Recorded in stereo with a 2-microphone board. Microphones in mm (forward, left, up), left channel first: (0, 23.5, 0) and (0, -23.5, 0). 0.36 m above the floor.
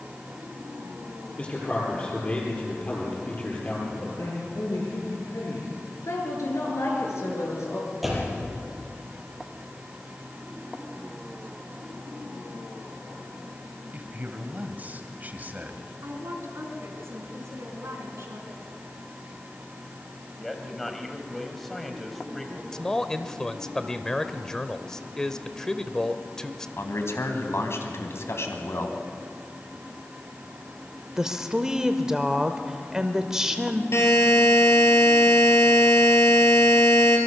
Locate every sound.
1.4 s a man speaking: 30° left (ahead or behind), 9.5 m
4.0 s a man speaking: 75° left (ahead or behind), 5.5 m
6.0 s a woman speaking: 80° left, 7 m
8.0 s a door slam: 5° right (ahead or behind), 6.5 m
13.9 s a man speaking: 35° right (ahead or behind), 2 m
16.0 s a woman speaking: 70° right (ahead or behind), 4.5 m
20.4 s a man speaking: 5° left (ahead or behind), 2.5 m
22.7 s a man speaking: 10° left (ahead or behind), 1.1 m
26.8 s a man speaking: 65° left (ahead or behind), 3 m
31.2 s a woman speaking: 10° right (ahead or behind), 1.0 m
33.9 s a buzzer: 65° left (ahead or behind), 4 m